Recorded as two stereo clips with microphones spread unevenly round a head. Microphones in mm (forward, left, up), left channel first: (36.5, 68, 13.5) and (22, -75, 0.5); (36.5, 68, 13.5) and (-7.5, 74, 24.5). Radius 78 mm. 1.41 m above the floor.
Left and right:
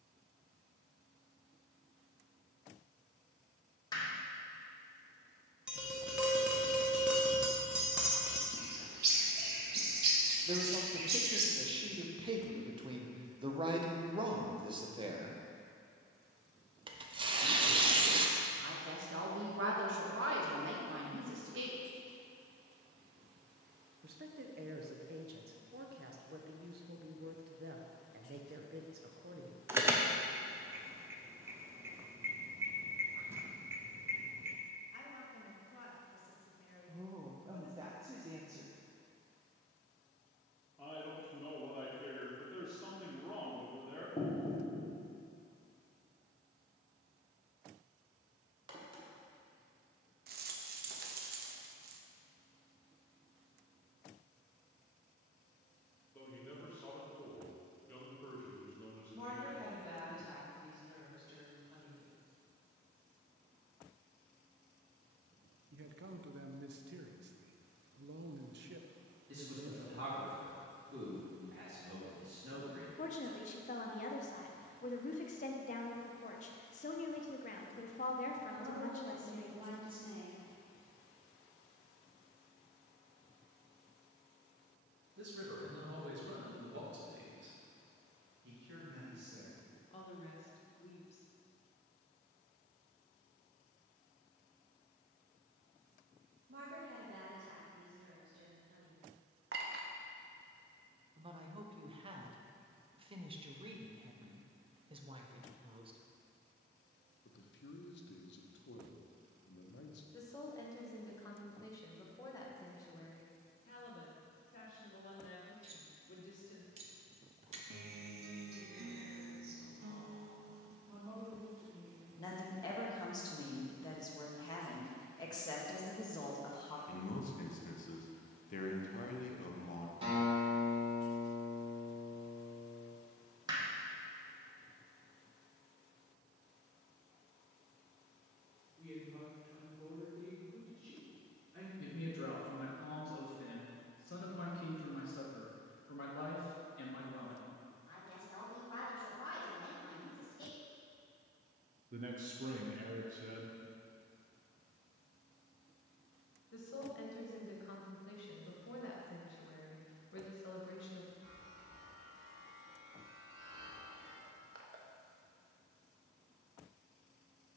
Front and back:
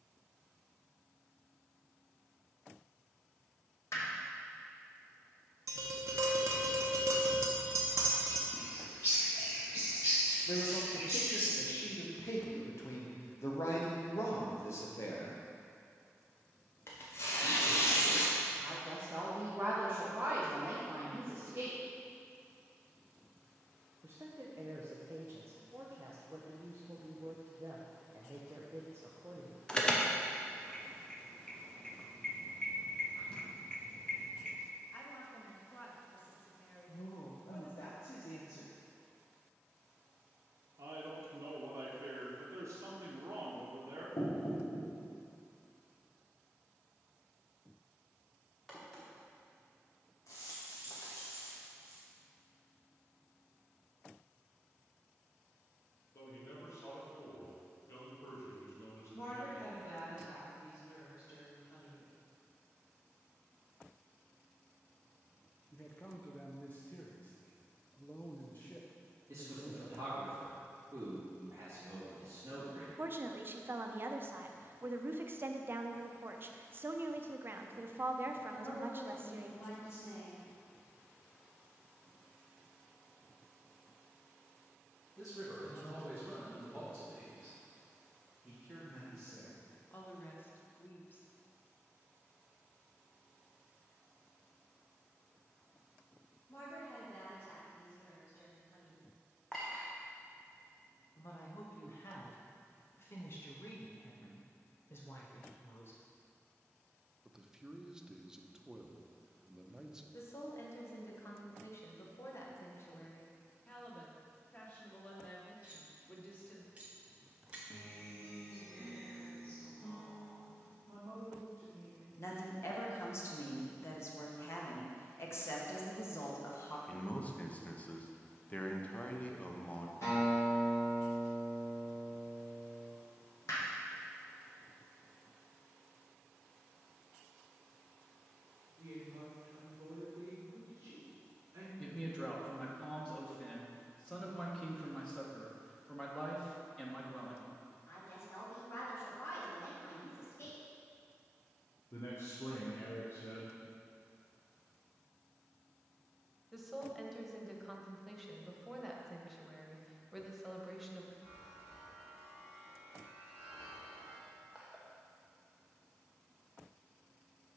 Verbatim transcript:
There is also pictures of a sheet of paper between the right and wrong of this affair. I guess I'll be rather surprised when they find he's escaped. Prospective heirs of agents forecast what the use will be worth to them and make their bids accordingly. I'm not going to trust Missus Barry. Oh, oh, that's his answer. I don't know what I hear, but there's something wrong over there. Though he never saw it before, young Pershing was known as a Margaret had a bad attack of these nerves during the honeymoon. He had come to them mysteriously, alone in the ship. This was the photographer, who, passing over the snow drift... Fortunately, she fell on the other side, where the roof extended down over the porch, so nearly to the ground that a fall therefrom was much less serious. Like to say. This river doesn't always run into the balsam leaves. He cured Maddie said. All the rest, leaves. Margaret had a bad attack of these nerves during the honeymoon. But I hope you have finished your reading, Henry, his wife interposed. But the furious days of toil and the nights... The soul enters into contemplation before that sanctuary. Halibut, fashionable unmanaged, would distant. My mother looked at me. Nothing ever comes to me that is worth having, except as the result of hard... In most instances, they're entirely of modern... We embarked on board the Medici. Give me a draught from my palms, O Finn, son of my king from my succor, for my life and my dwelling. I guess they'll be rather surprised when they find he's escaped. The next spring, Eric said. The soul enters into contemplation before that sanctuary, where the celebration of...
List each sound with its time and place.
3.9 s hammering: 20° left, 2.5 m
5.7 s tapping: straight behind, 0.9 m
8.5 s a bird: 80° right, 1.0 m
10.5 s a man speaking: 40° right, 0.9 m
16.9 s tearing paper: 40° right, 0.6 m
18.6 s a woman speaking: 110° right, 1.3 m
24.0 s a woman speaking: 120° right, 0.8 m
29.7 s an alarm: 40° right, 0.6 m
34.9 s a woman speaking: 45° left, 1.5 m
36.9 s a woman speaking: 25° right, 0.7 m
40.8 s a man speaking: 175° left, 1.1 m
44.2 s knocking: 20° left, 1.6 m
48.7 s a crack: 120° right, 1.0 m
50.3 s a rattle: 75° right, 0.6 m
56.1 s a man speaking: 5° left, 2 m
59.1 s a woman speaking: 25° right, 2.5 m
65.7 s a man speaking: 85° right, 0.6 m
69.3 s a man speaking: 120° right, 2.5 m
73.0 s a woman speaking: 135° left, 0.7 m
78.5 s a woman speaking: 40° right, 2.5 m
85.2 s a man speaking: 105° right, 1.8 m
88.4 s a man speaking: 95° right, 2.5 m
89.9 s a woman speaking: 35° left, 1.5 m
96.5 s a woman speaking: 80° right, 1.3 m
99.5 s a clink: 105° right, 0.7 m
101.2 s a woman speaking: 45° right, 0.9 m
107.2 s a man speaking: 100° left, 0.8 m
110.1 s a woman speaking: 15° left, 1.3 m
113.7 s a woman speaking: 50° left, 2 m
115.6 s cutlery clinking: 140° right, 0.6 m
117.7 s a guitar: 80° right, 0.7 m
120.9 s a woman speaking: 170° right, 1.9 m
122.2 s a woman speaking: 20° left, 1.5 m
126.9 s a man speaking: 45° left, 1.0 m
130.0 s a guitar: 45° right, 2.5 m
133.5 s hammering: 30° right, 1.3 m
138.8 s a woman speaking: 160° right, 1.7 m
141.8 s a man speaking: 65° left, 1.1 m
147.9 s a woman speaking: 25° left, 2.5 m
151.9 s a man speaking: 60° right, 0.7 m
156.5 s a woman speaking: 85° left, 1.4 m
161.2 s a chime: 65° right, 2 m
164.3 s crushing: 115° right, 0.8 m